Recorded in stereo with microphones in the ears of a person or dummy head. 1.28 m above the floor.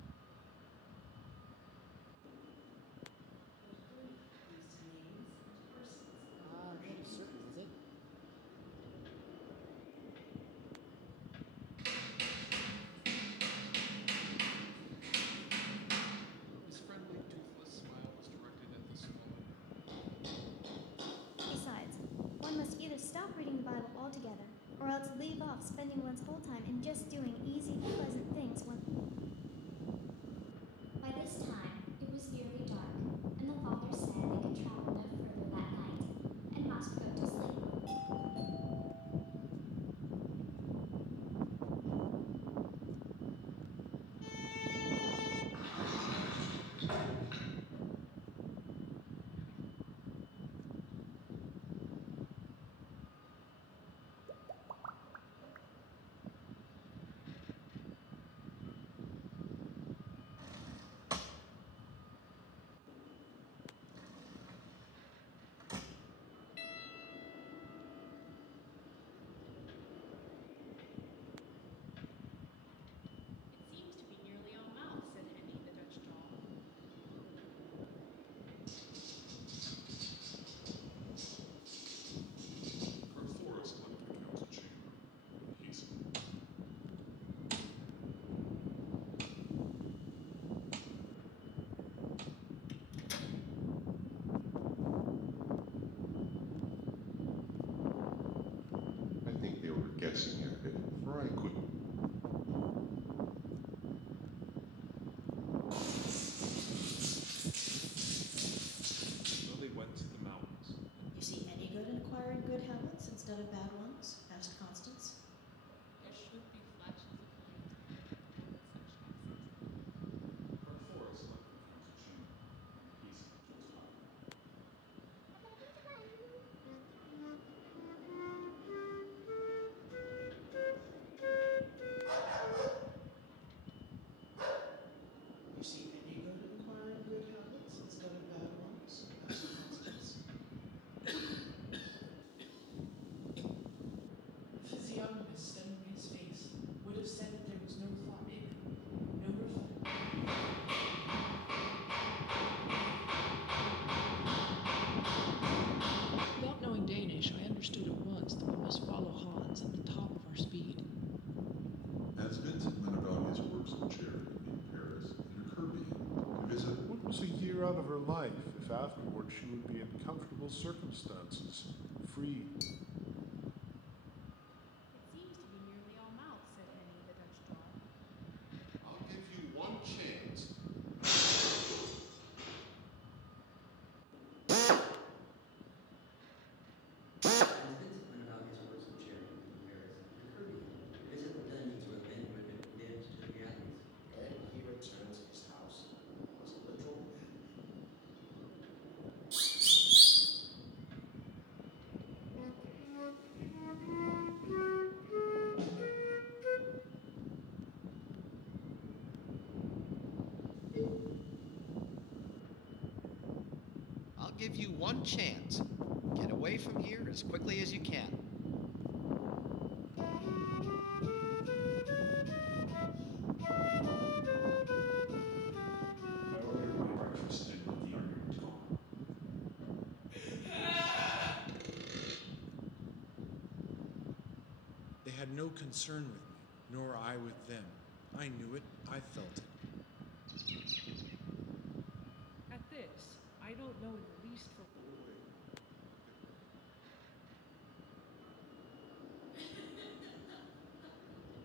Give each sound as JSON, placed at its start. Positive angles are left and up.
{"t": 3.6, "sound": "a woman speaking", "side_deg": 30, "distance_m": 6.0}
{"t": 6.4, "sound": "a man speaking", "side_deg": -30, "distance_m": 0.6}
{"t": 11.8, "sound": "hammering", "side_deg": -50, "distance_m": 1.6}
{"t": 16.7, "sound": "a man speaking", "side_deg": -55, "distance_m": 1.4}
{"t": 19.9, "sound": "a thud", "side_deg": -25, "distance_m": 4.0}
{"t": 21.5, "sound": "a woman speaking", "side_deg": 30, "distance_m": 1.1}
{"t": 27.8, "sound": "a whoosh", "side_deg": -30, "distance_m": 4.5}
{"t": 31.0, "sound": "a woman speaking", "side_deg": -75, "distance_m": 3.0}
{"t": 37.9, "sound": "a doorbell", "side_deg": 5, "distance_m": 9.5}
{"t": 44.2, "sound": "a violin", "side_deg": 70, "distance_m": 1.2}
{"t": 45.5, "sound": "a sliding door", "side_deg": -10, "distance_m": 4.5}
{"t": 54.3, "sound": "a pop", "side_deg": -50, "distance_m": 0.5}
{"t": 60.4, "sound": "a drawer", "side_deg": -20, "distance_m": 0.8}
{"t": 66.6, "sound": "a piano", "side_deg": 40, "distance_m": 3.0}
{"t": 73.5, "sound": "a woman speaking", "side_deg": 50, "distance_m": 3.0}
{"t": 78.7, "sound": "writing", "side_deg": -80, "distance_m": 3.5}
{"t": 83.1, "sound": "a man speaking", "side_deg": 80, "distance_m": 3.5}
{"t": 86.1, "sound": "an alarm clock", "side_deg": -40, "distance_m": 0.7}
{"t": 92.7, "sound": "a microwave", "side_deg": 60, "distance_m": 1.0}
{"t": 99.2, "sound": "a man speaking", "side_deg": -10, "distance_m": 1.9}
{"t": 105.7, "sound": "running footsteps", "side_deg": -30, "distance_m": 2.5}
{"t": 109.5, "sound": "a man speaking", "side_deg": -25, "distance_m": 1.5}
{"t": 111.1, "sound": "a woman speaking", "side_deg": 60, "distance_m": 2.5}
{"t": 116.0, "sound": "a woman speaking", "side_deg": 60, "distance_m": 2.5}
{"t": 120.6, "sound": "a man speaking", "side_deg": -70, "distance_m": 1.8}
{"t": 125.3, "sound": "singing", "side_deg": -15, "distance_m": 0.5}
{"t": 126.7, "sound": "a flute", "side_deg": 60, "distance_m": 0.7}
{"t": 132.1, "sound": "a dog barking", "side_deg": -65, "distance_m": 3.5}
{"t": 135.5, "sound": "a woman speaking", "side_deg": -65, "distance_m": 2.5}
{"t": 139.3, "sound": "a cough", "side_deg": 30, "distance_m": 1.3}
{"t": 144.6, "sound": "a woman speaking", "side_deg": -10, "distance_m": 8.0}
{"t": 149.8, "sound": "hammering", "side_deg": 0, "distance_m": 3.0}
{"t": 156.4, "sound": "a woman speaking", "side_deg": 25, "distance_m": 1.0}
{"t": 162.2, "sound": "a man speaking", "side_deg": 80, "distance_m": 4.5}
{"t": 166.9, "sound": "a man speaking", "side_deg": -20, "distance_m": 1.0}
{"t": 172.6, "sound": "a bell", "side_deg": 40, "distance_m": 0.8}
{"t": 174.9, "sound": "a woman speaking", "side_deg": 60, "distance_m": 1.1}
{"t": 178.8, "sound": "a man speaking", "side_deg": -80, "distance_m": 3.0}
{"t": 181.0, "sound": "breaking glass", "side_deg": 30, "distance_m": 8.5}
{"t": 184.5, "sound": "a drill", "side_deg": -50, "distance_m": 0.6}
{"t": 187.6, "sound": "a man speaking", "side_deg": 55, "distance_m": 8.5}
{"t": 194.1, "sound": "a man speaking", "side_deg": 50, "distance_m": 7.0}
{"t": 199.3, "sound": "a siren", "side_deg": -70, "distance_m": 4.0}
{"t": 202.4, "sound": "a flute", "side_deg": 40, "distance_m": 0.9}
{"t": 205.6, "sound": "a snare drum", "side_deg": -35, "distance_m": 3.5}
{"t": 210.7, "sound": "a cowbell", "side_deg": 15, "distance_m": 7.0}
{"t": 214.2, "sound": "a man speaking", "side_deg": 60, "distance_m": 0.7}
{"t": 220.0, "sound": "a flute", "side_deg": 85, "distance_m": 0.6}
{"t": 226.3, "sound": "a man speaking", "side_deg": -20, "distance_m": 6.5}
{"t": 230.1, "sound": "a gasp", "side_deg": 35, "distance_m": 8.5}
{"t": 231.5, "sound": "sawing", "side_deg": -45, "distance_m": 1.0}
{"t": 235.1, "sound": "a man speaking", "side_deg": 35, "distance_m": 0.5}
{"t": 240.3, "sound": "a bird", "side_deg": -15, "distance_m": 1.1}
{"t": 242.5, "sound": "a woman speaking", "side_deg": 5, "distance_m": 1.4}
{"t": 244.8, "sound": "a man speaking", "side_deg": -60, "distance_m": 1.3}
{"t": 249.3, "sound": "a giggle", "side_deg": 55, "distance_m": 7.0}